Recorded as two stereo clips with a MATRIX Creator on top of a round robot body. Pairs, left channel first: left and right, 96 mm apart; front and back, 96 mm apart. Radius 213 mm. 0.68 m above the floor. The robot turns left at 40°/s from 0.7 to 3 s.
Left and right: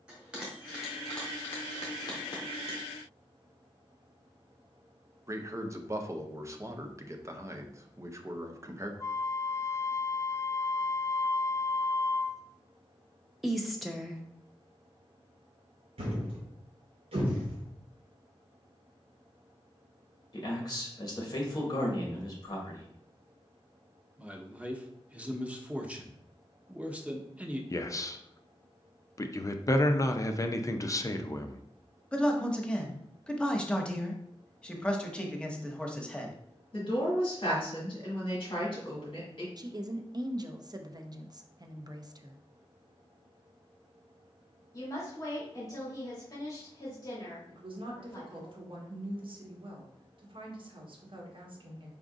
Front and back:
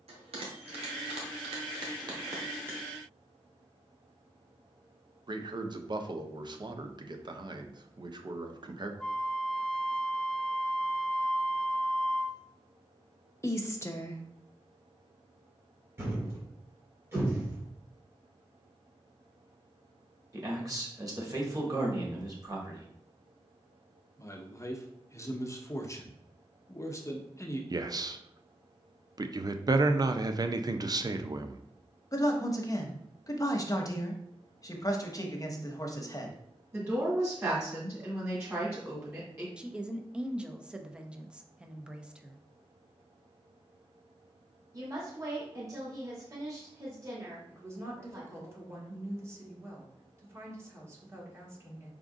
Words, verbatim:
Great herds of buffalo were slaughtered to get the hides, which were of comparative. Easter. He acts as the faithful guardian of his property. My life is a misfortune, worse than any... Yes, but you had better not have anything to say to him. Good luck once again. Goodbye, Star dear. She pressed her cheek against the horse's head. The door was fastened, and when they tried to open it, it... She is an angel, said the Vengeance, and embraced her. You must wait until he has finished his dinner. It was not difficult for one who knew the city well to find his house without asking it.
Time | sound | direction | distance
0.1 | a bell | 170° right | 0.7 m
5.3 | a man speaking | 145° right | 0.8 m
9.0 | a flute | 75° left | 0.7 m
13.4 | a woman speaking | straight ahead | 0.8 m
16.0 | a thud | 115° right | 0.6 m
20.3 | a man speaking | 130° left | 1.7 m
24.2 | a man speaking | 25° right | 1.0 m
27.7 | a man speaking | 140° left | 0.6 m
32.1 | a man speaking | 15° left | 1.1 m
36.7 | a woman speaking | 120° left | 1.7 m
39.6 | a woman speaking | 105° right | 0.8 m
44.7 | a woman speaking | 135° left | 1.8 m
47.5 | a woman speaking | 120° right | 1.6 m